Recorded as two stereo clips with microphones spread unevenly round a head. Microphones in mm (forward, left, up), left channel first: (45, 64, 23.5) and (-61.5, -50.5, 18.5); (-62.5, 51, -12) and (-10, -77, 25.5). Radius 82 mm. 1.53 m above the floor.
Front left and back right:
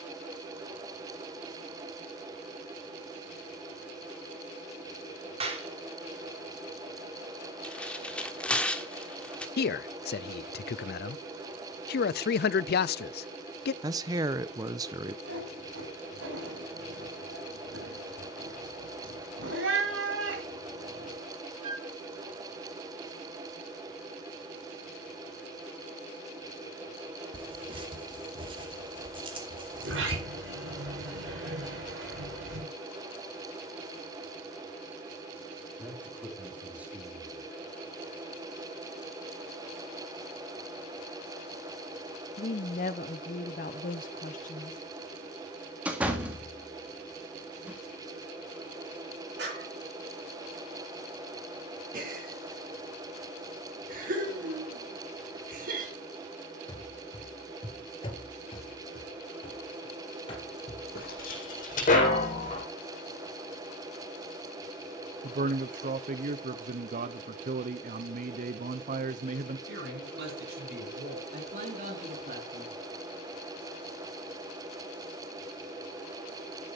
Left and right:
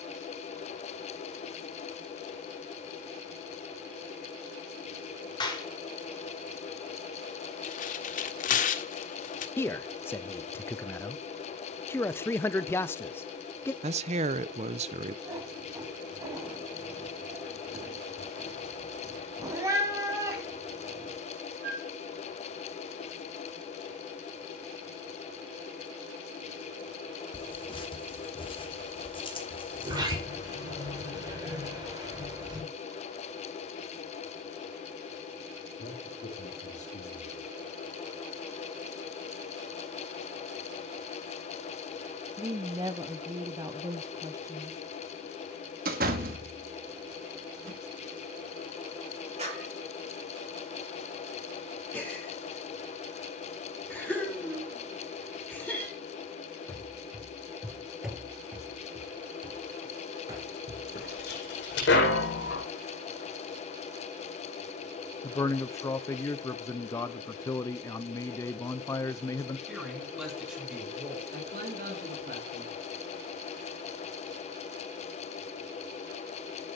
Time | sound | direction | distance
5.4 | a clap | 175° left | 5.5 m
7.6 | tearing paper | 125° left | 1.3 m
9.6 | a man speaking | 45° left | 0.5 m
13.8 | a man speaking | 65° right | 0.6 m
15.2 | a cat meowing | 135° right | 5 m
21.6 | a flute | 70° right | 3 m
27.3 | tearing paper | 170° left | 3.5 m
29.8 | a sliding door | 125° right | 4.5 m
35.8 | a man speaking | 145° left | 4 m
42.4 | a woman speaking | 5° left | 0.8 m
45.9 | a door slam | 50° right | 2.0 m
49.4 | a clap | 110° right | 7 m
51.9 | a gasp | 165° right | 6.5 m
56.7 | running footsteps | 20° left | 1.6 m
61.0 | footsteps | 75° left | 4 m
65.2 | a man speaking | 175° right | 0.5 m
69.7 | a man speaking | 155° right | 9 m
71.3 | a man speaking | 85° right | 8.5 m